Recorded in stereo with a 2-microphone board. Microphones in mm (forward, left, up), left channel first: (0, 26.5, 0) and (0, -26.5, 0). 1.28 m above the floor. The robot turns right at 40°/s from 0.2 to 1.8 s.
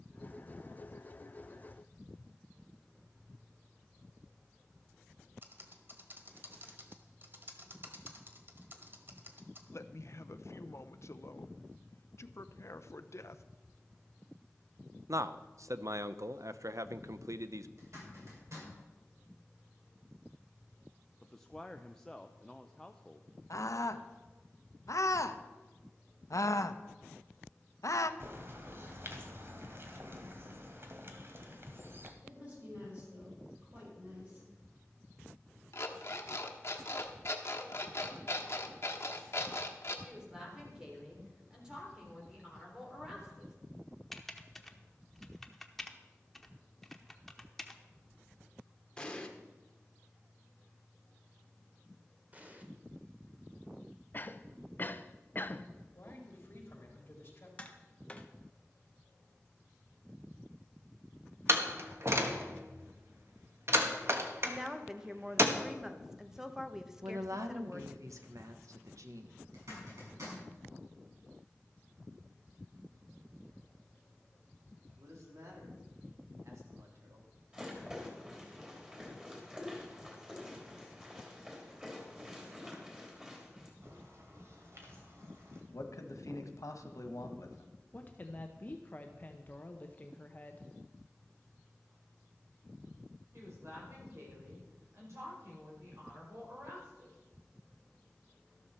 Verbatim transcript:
Let me have a few moments alone to prepare for death. Now, said my uncle, after having completed these... But the squire himself and all his household... Ah! Ah! Ah! Ah! It must be nice, though. Quite nice. He was laughing gaily and talking with the Honorable Erastus. Why aren't you free from it under this trap? And now I've been here more than three months, and so far we have scarcely said a word. When Aladdin gave these commands to the genie, what is the matter? Asked the Mud Turtle. What could the Phoenix possibly want with them? What can that be? Cried Pandora, lifting her head. He was laughing gaily and talking with the Honorable Erastus.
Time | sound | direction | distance
5.4 | typing on a keyboard | 40° right (ahead or behind) | 1.3 m
9.7 | a man speaking | 60° left (ahead or behind) | 0.6 m
15.1 | a man speaking | 70° right (ahead or behind) | 0.5 m
17.8 | a zipper | 65° right (ahead or behind) | 6 m
21.2 | a man speaking | 10° left (ahead or behind) | 0.5 m
23.5 | a scream | 75° left (ahead or behind) | 0.8 m
28.2 | a bird | 45° right (ahead or behind) | 1.5 m
32.2 | a woman speaking | 40° right (ahead or behind) | 8 m
35.7 | an alarm clock | 55° left (ahead or behind) | 1.1 m
40.0 | a woman speaking | 15° right (ahead or behind) | 4 m
44.1 | typing on a keyboard | 10° left (ahead or behind) | 0.9 m
49.0 | an explosion | 20° left (ahead or behind) | 1.2 m
52.3 | an explosion | 25° right (ahead or behind) | 1.4 m
54.1 | a cough | 35° left (ahead or behind) | 0.7 m
55.9 | a man speaking | 40° left (ahead or behind) | 3.5 m
57.6 | tapping | 20° left (ahead or behind) | 0.9 m
61.5 | a door slam | 50° right (ahead or behind) | 1.2 m
64.5 | a woman speaking | 10° right (ahead or behind) | 1.0 m
67.0 | a woman speaking | 75° right (ahead or behind) | 1.3 m
69.5 | a zipper | 70° right (ahead or behind) | 6.5 m
75.0 | a man speaking | 70° right (ahead or behind) | 3.5 m
77.5 | a rattle | 15° right (ahead or behind) | 3.5 m
83.8 | a bird | 55° right (ahead or behind) | 2.5 m
85.7 | a man speaking | 80° left | 1.3 m
87.9 | a woman speaking | 30° left (ahead or behind) | 0.7 m
93.3 | a woman speaking | 60° right (ahead or behind) | 5 m